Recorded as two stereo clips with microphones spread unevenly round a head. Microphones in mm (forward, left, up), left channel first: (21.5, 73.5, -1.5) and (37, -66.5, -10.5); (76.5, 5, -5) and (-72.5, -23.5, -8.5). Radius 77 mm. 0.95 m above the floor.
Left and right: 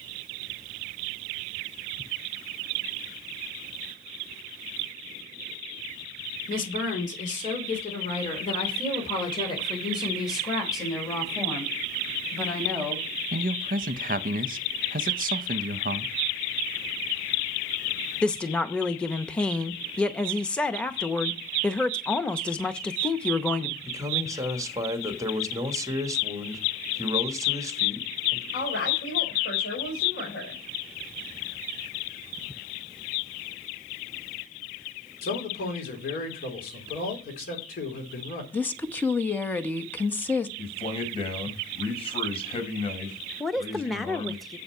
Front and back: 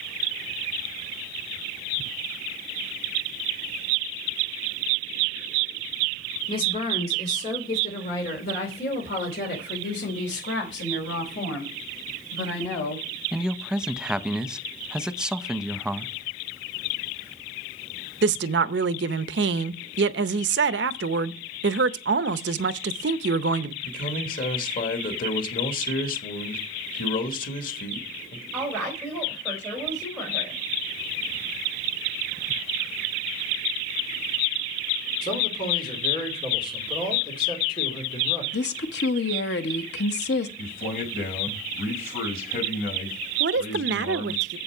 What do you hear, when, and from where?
6.5 s a woman speaking: 70° left, 2.5 m; by 13.1 s 20° left, 5 m
13.3 s a man speaking: 85° right, 0.7 m
18.2 s a woman speaking: straight behind, 0.6 m
23.8 s a man speaking: 20° right, 1.6 m
28.5 s a woman speaking: 100° left, 4 m
35.2 s a man speaking: 75° left, 3.5 m
38.5 s a woman speaking: 20° left, 1.1 m
40.6 s a man speaking: 50° left, 5 m
43.4 s a woman speaking: 175° right, 0.5 m